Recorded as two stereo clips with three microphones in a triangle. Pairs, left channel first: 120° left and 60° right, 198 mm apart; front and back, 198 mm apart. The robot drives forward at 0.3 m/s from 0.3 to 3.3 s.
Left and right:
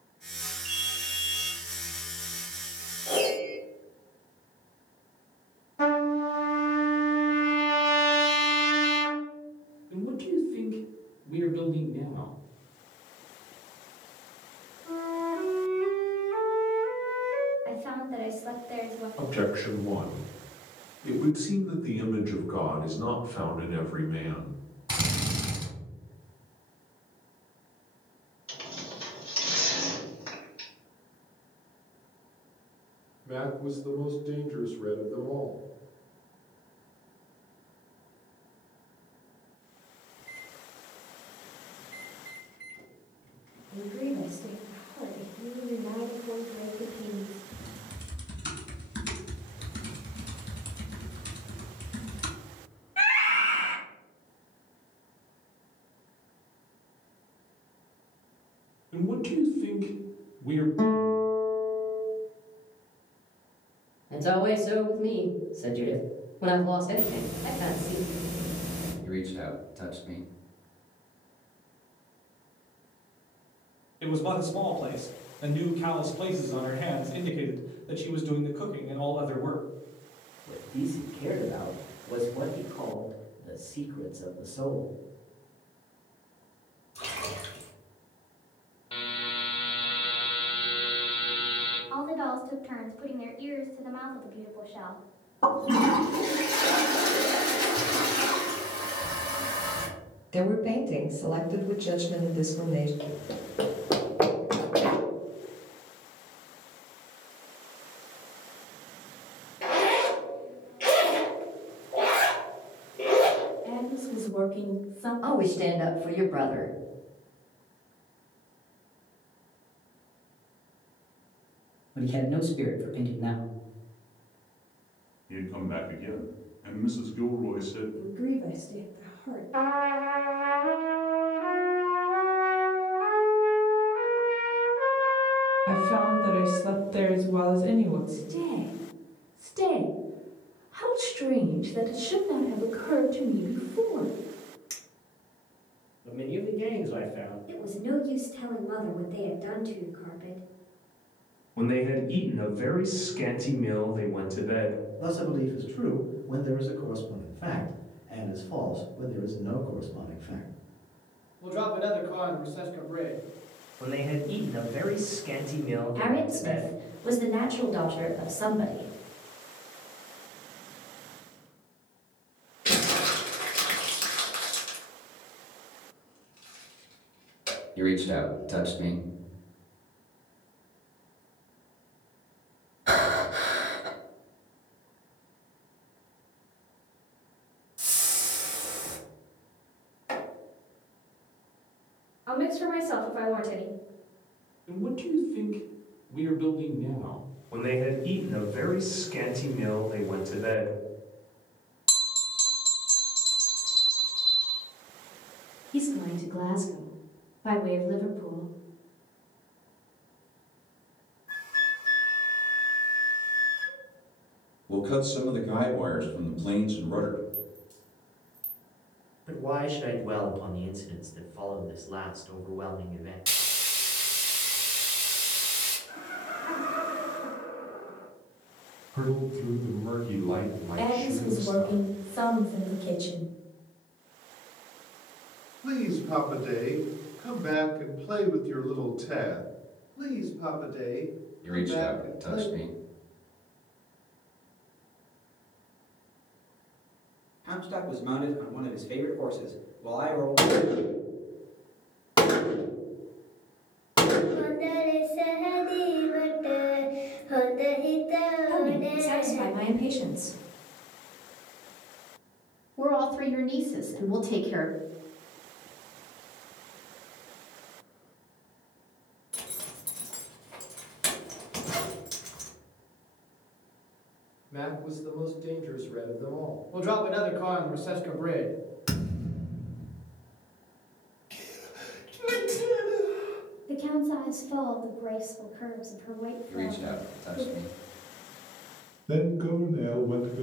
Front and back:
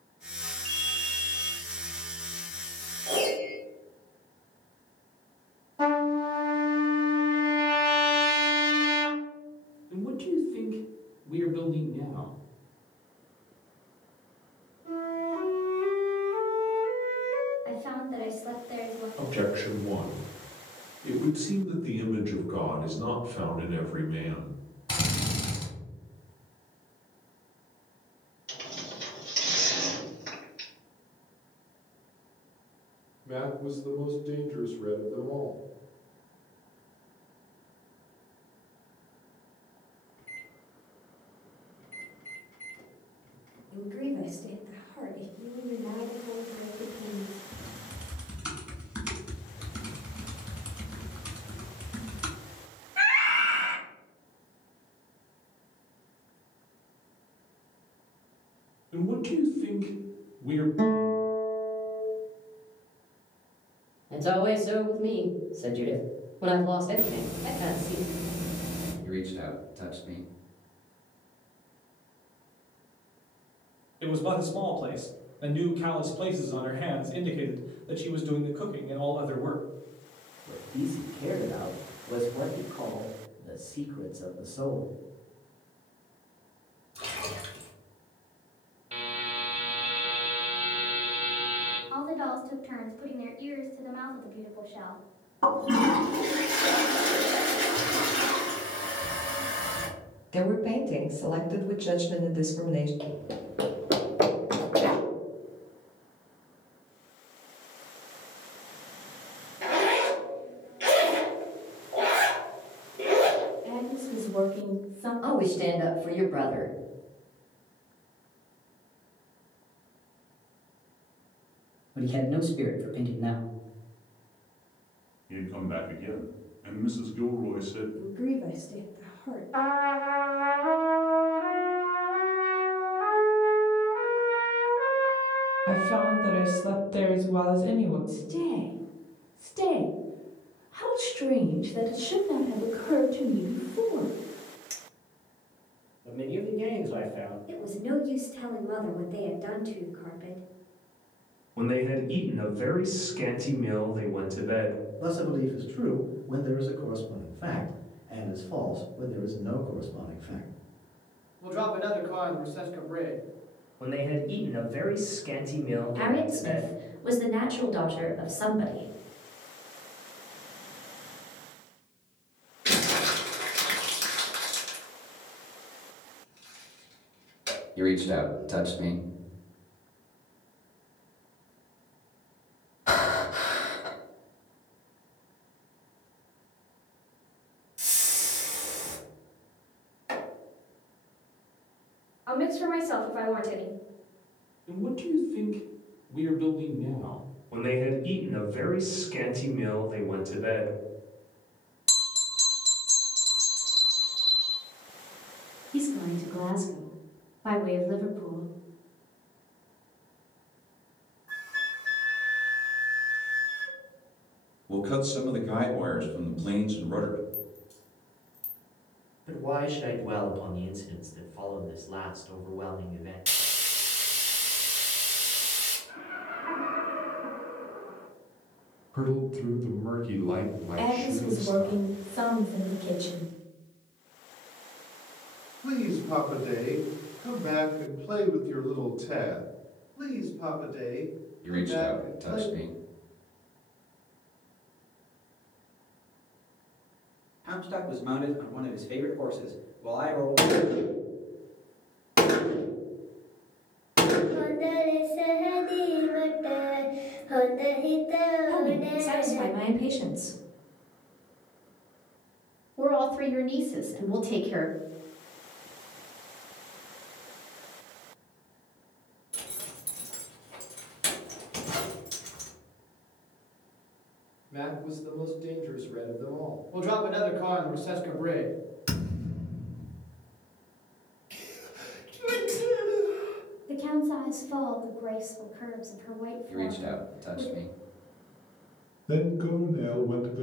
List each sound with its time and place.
0.7 s a ringtone: 25° right, 1.1 m; by 1.6 s 35° right, 1.0 m
3.1 s a piano: 145° left, 1.9 m; by 3.6 s 150° left, 2.0 m
5.8 s a trumpet: 120° left, 0.8 m
9.9 s a man speaking: 125° left, 1.8 m
14.8 s a flute: 145° right, 0.8 m
17.6 s a woman speaking: 125° right, 1.1 m
19.2 s a man speaking: straight behind, 1.5 m
24.9 s a drill: 25° right, 0.7 m
28.5 s tearing paper: 175° left, 1.6 m
33.2 s a man speaking: 145° right, 1.1 m
40.2 s a microwave: 140° left, 1.9 m
43.7 s a woman speaking: 115° right, 1.3 m
47.5 s typing on a keyboard: 95° left, 0.7 m
53.0 s a scream: 145° left, 1.8 m
58.9 s a man speaking: 145° left, 1.2 m
60.8 s a guitar: 175° right, 0.8 m
64.1 s a woman speaking: 135° left, 1.3 m
67.0 s a hiss: 170° left, 1.4 m
69.0 s a man speaking: 150° right, 1.9 m
74.0 s a man speaking: 140° left, 1.1 m
80.5 s a man speaking: 135° left, 1.2 m
87.0 s a splash: 145° left, 0.8 m
88.9 s a buzzer: 155° left, 0.6 m
91.9 s a woman speaking: 165° right, 1.8 m
95.4 s a toilet flushing: 175° right, 1.7 m
100.3 s a woman speaking: 110° right, 1.1 m
103.0 s running footsteps: 120° left, 0.7 m; by 105.0 s 140° right, 1.4 m
109.6 s a zipper: 165° left, 1.0 m
113.6 s a woman speaking: 165° right, 1.1 m
115.2 s a woman speaking: 115° right, 1.2 m
122.0 s a man speaking: 145° left, 1.2 m
125.3 s a man speaking: 120° left, 1.0 m
128.0 s a woman speaking: 110° left, 1.7 m
129.5 s a trumpet: 75° right, 0.7 m
135.7 s a woman speaking: 30° right, 1.1 m
138.1 s a woman speaking: 25° right, 0.9 m
144.7 s a clink: 135° left, 0.7 m
146.0 s a man speaking: 130° left, 1.7 m
147.5 s a woman speaking: 140° left, 1.8 m
151.6 s a man speaking: 140° left, 1.5 m
155.0 s a man speaking: 135° left, 1.1 m
161.4 s a man speaking: 105° left, 1.4 m
163.8 s a man speaking: 130° right, 1.2 m
165.9 s a woman speaking: 125° right, 1.7 m
172.7 s crumpling: 160° left, 1.2 m
177.8 s a man speaking: 130° left, 1.4 m
182.9 s breathing: 50° right, 0.6 m
187.8 s a whoosh: 125° right, 0.7 m
190.1 s chopping: 160° left, 1.1 m
192.3 s a woman speaking: 110° right, 1.2 m
194.7 s a man speaking: 135° right, 1.8 m
197.5 s a man speaking: 155° right, 1.5 m
201.9 s a bell: straight behind, 1.1 m
205.7 s a woman speaking: 130° left, 1.7 m
211.3 s a flute: 160° left, 1.6 m
214.7 s a man speaking: 100° left, 1.4 m
217.3 s a rattle: 40° right, 0.7 m
219.3 s a man speaking: 130° right, 1.5 m
223.3 s frying: 120° right, 1.0 m
225.9 s laughter: 170° left, 1.8 m
228.9 s a man speaking: 85° right, 1.0 m
230.8 s a woman speaking: 170° left, 1.5 m
235.6 s a man speaking: 140° right, 1.4 m
240.0 s a man speaking: 110° left, 1.8 m
241.4 s a man speaking: 145° right, 1.3 m
247.4 s a man speaking: 130° left, 2.0 m
250.4 s a gunshot: 175° left, 1.3 m
254.3 s singing: 105° left, 1.3 m
258.5 s a woman speaking: 110° left, 2.0 m
262.8 s a woman speaking: 115° left, 0.9 m
269.3 s a zipper: 145° right, 1.3 m
274.5 s a man speaking: 175° right, 1.4 m
276.7 s a man speaking: 165° right, 1.1 m
278.9 s a thud: 150° right, 1.5 m
281.3 s a sneeze: 155° right, 2.0 m
283.7 s a woman speaking: 145° left, 1.9 m
286.5 s a man speaking: 150° left, 1.0 m
289.1 s a man speaking: 50° right, 1.3 m